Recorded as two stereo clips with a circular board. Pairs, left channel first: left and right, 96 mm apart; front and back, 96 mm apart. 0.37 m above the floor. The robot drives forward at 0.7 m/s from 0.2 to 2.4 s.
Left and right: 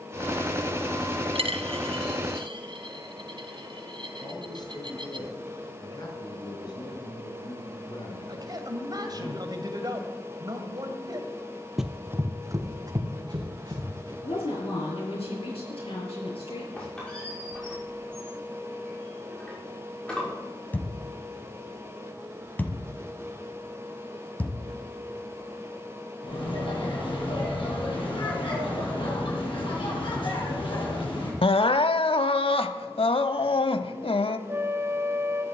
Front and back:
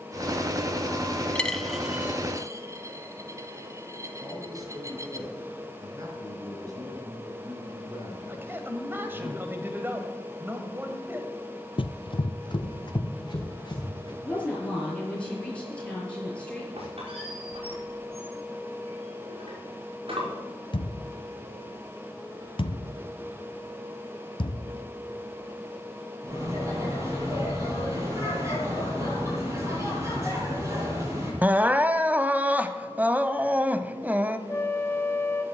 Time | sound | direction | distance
1.4 | a dropped coin | 75° right | 0.9 m
4.2 | a man speaking | 130° left | 4.5 m
8.3 | a man speaking | 120° right | 2 m
11.8 | running footsteps | straight ahead | 0.6 m
14.2 | a woman speaking | 80° left | 7 m
16.8 | a squeak | 170° left | 7.5 m
20.7 | a thud | 20° left | 1.3 m
26.2 | laughter | 120° left | 9.5 m
31.4 | crying | 110° left | 0.7 m
34.5 | a flute | 45° right | 1.3 m